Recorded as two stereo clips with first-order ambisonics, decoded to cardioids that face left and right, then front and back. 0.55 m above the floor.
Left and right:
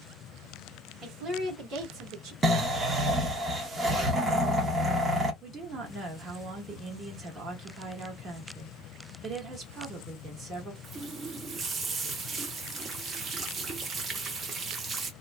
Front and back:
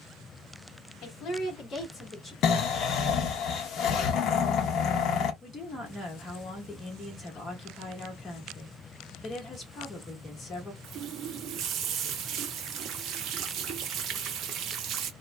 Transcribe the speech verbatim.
A flurry at the gates of the chief. We do not know how long the Indians have occupied our country, but it has probably been several.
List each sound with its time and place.
1.0 s a woman speaking: 40° right, 1.2 m; by 2.3 s 80° right, 1.3 m
2.4 s snoring: 25° right, 0.6 m
5.4 s a woman speaking: 50° right, 1.1 m
10.8 s a running tap: 150° right, 0.6 m